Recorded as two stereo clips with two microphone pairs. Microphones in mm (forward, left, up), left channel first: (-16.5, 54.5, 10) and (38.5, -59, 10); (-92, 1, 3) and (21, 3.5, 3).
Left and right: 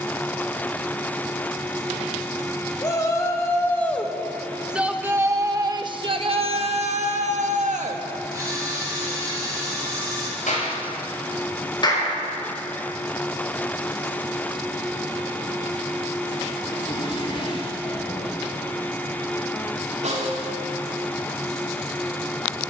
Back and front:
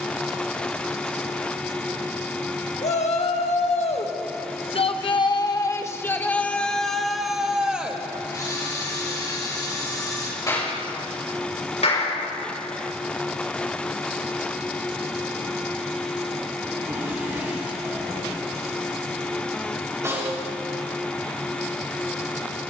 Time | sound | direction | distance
2.8 | a shout | straight behind | 1.7 m
8.3 | a camera shutter | 125° right | 7.5 m
10.5 | a clap | 120° left | 8 m
11.8 | a clap | 170° left | 6.5 m
16.7 | a drawer | 70° left | 8 m
20.0 | a snare drum | 60° right | 6.5 m